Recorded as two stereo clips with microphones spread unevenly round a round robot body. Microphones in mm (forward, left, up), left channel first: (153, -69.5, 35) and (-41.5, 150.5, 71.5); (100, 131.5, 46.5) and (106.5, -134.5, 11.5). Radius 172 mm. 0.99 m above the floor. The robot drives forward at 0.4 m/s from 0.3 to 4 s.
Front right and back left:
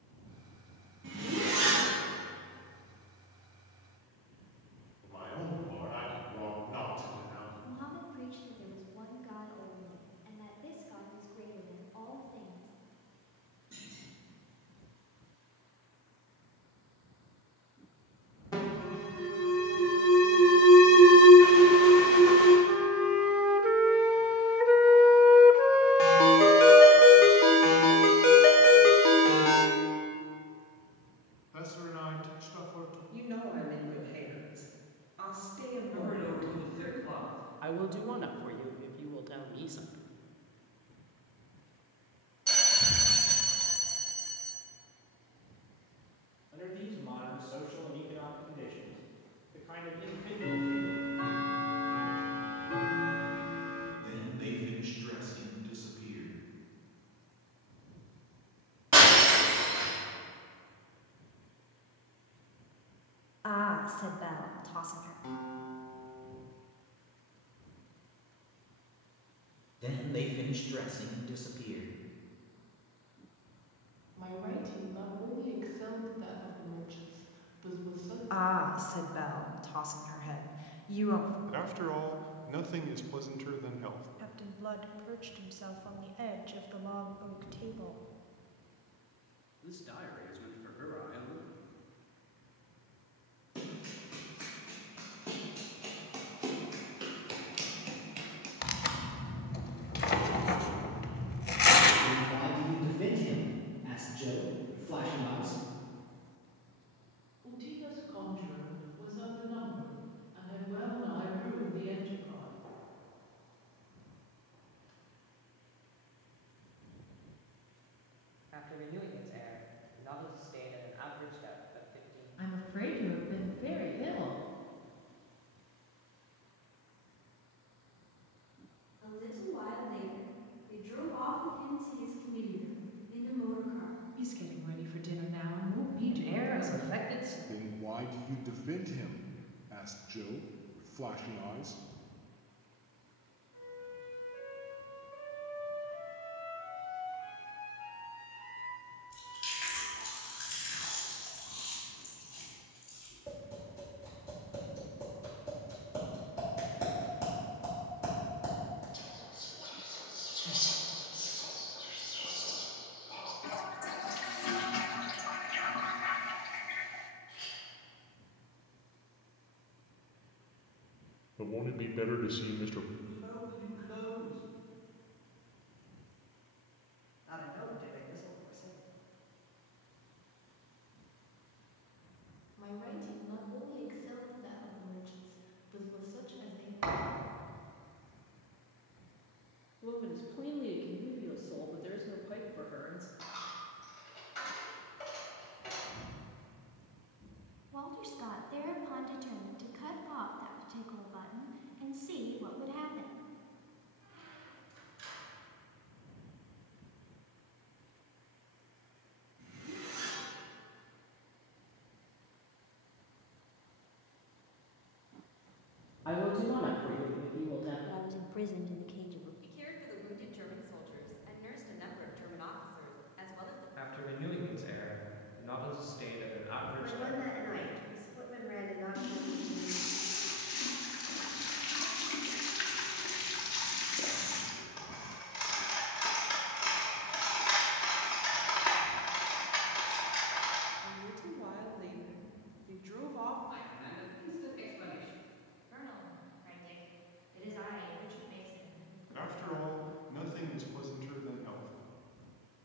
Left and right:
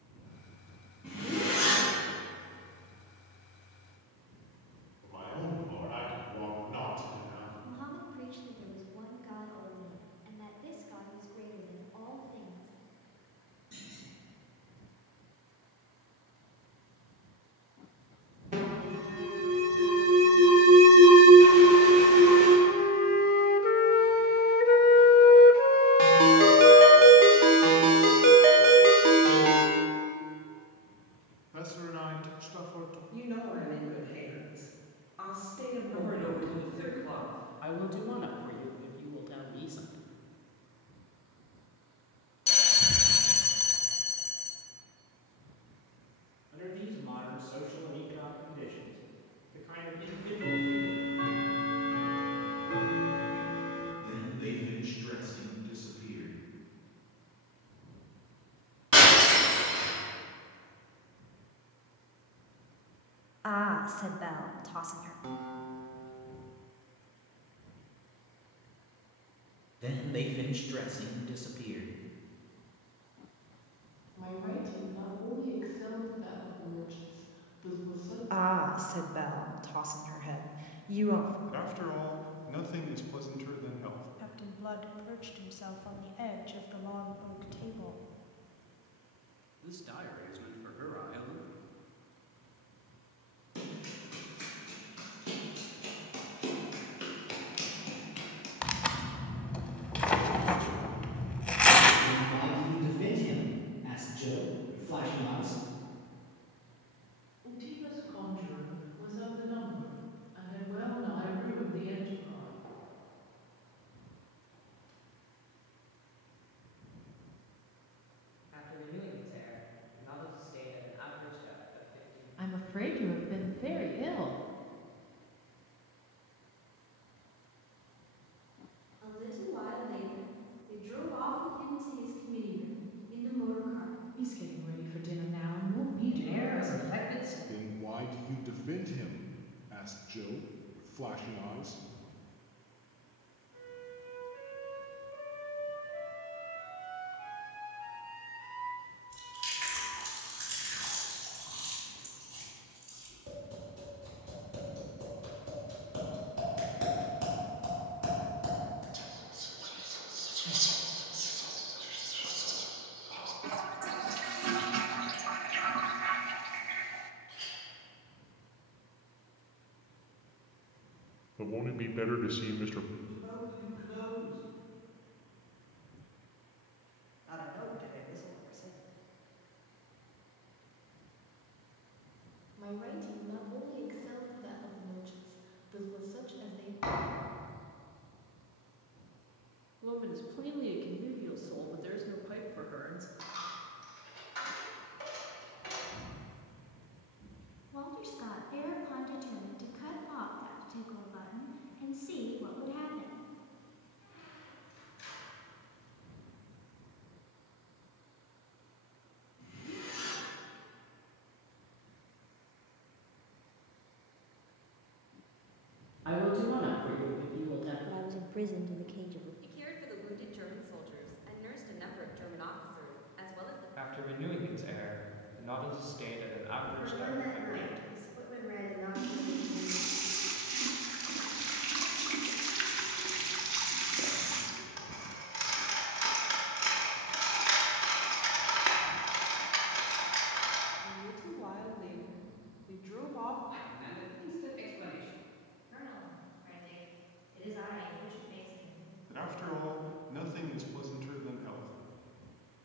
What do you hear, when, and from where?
1.0 s a zipper: 170° right, 1.3 m; by 1.9 s 175° right, 1.7 m
5.0 s a man speaking: 105° right, 2.5 m
7.6 s a woman speaking: 105° right, 1.4 m
13.7 s a clunk: 145° right, 2.5 m
18.5 s an alarm: 105° right, 1.4 m
22.7 s a flute: 40° left, 0.5 m
26.0 s a ringtone: 90° right, 0.9 m
31.5 s a man speaking: 30° right, 1.4 m
33.1 s a woman speaking: 170° right, 1.6 m
35.9 s a man speaking: 80° right, 2 m
37.6 s a woman speaking: 130° left, 0.8 m
42.5 s a bell: 45° left, 0.5 m
46.5 s a man speaking: 125° right, 1.6 m
50.0 s ticking: 95° right, 1.1 m
54.0 s a man speaking: 170° left, 1.9 m
58.9 s breaking glass: 145° right, 2.5 m
63.4 s a woman speaking: 15° right, 0.8 m
65.2 s a guitar: 45° right, 1.1 m
69.8 s a man speaking: 25° right, 0.8 m
74.2 s a woman speaking: 145° left, 2.0 m
78.3 s a woman speaking: 40° right, 0.8 m
81.5 s a man speaking: 125° left, 0.6 m
84.2 s a woman speaking: 85° left, 0.5 m
89.6 s a man speaking: 100° right, 0.7 m
93.5 s running footsteps: 130° right, 2.5 m; by 98.5 s 105° left, 1.2 m
98.6 s tearing paper: straight ahead, 0.6 m
102.0 s a man speaking: 125° right, 2 m
107.4 s a woman speaking: 150° right, 2.5 m
112.6 s a gunshot: 115° right, 1.2 m
118.5 s a man speaking: 140° left, 0.6 m
122.4 s a woman speaking: 5° right, 0.7 m
129.0 s a woman speaking: 55° right, 2 m
134.2 s a woman speaking: 175° left, 0.8 m
136.1 s a man speaking: 140° left, 1.1 m
137.5 s a man speaking: 145° right, 0.5 m
143.5 s a flute: 80° right, 1.7 m
149.1 s chewing: 70° right, 1.8 m
153.3 s tapping: 130° right, 1.7 m
158.9 s whispering: 120° right, 0.6 m
163.4 s a toilet flushing: 60° right, 0.5 m
167.3 s a clink: 75° right, 2.5 m
171.4 s a man speaking: 5° right, 0.6 m
173.0 s a man speaking: 135° right, 2.5 m
177.2 s a man speaking: 90° right, 1.8 m
182.6 s a woman speaking: 50° right, 1.8 m
186.8 s a thud: 150° left, 1.9 m
189.8 s a woman speaking: 115° right, 0.5 m
193.2 s a dropped coin: 120° right, 1.5 m
195.9 s breathing: 120° right, 1.4 m
197.7 s a woman speaking: 120° left, 1.2 m
204.0 s a squeak: 120° left, 1.5 m
209.4 s a zipper: 130° left, 2 m
216.1 s a woman speaking: 120° right, 0.6 m
217.9 s a woman speaking: 30° right, 0.6 m
219.4 s a woman speaking: 60° right, 1.2 m
223.8 s a man speaking: 30° right, 1.4 m
226.8 s a woman speaking: 110° right, 2 m
228.9 s a running tap: 70° right, 0.8 m
234.8 s a dropped coin: 130° right, 0.5 m
240.8 s a woman speaking: 175° right, 0.7 m
243.5 s a man speaking: 40° right, 2.5 m
245.7 s a woman speaking: 160° left, 2.5 m
249.1 s a man speaking: 30° right, 1.5 m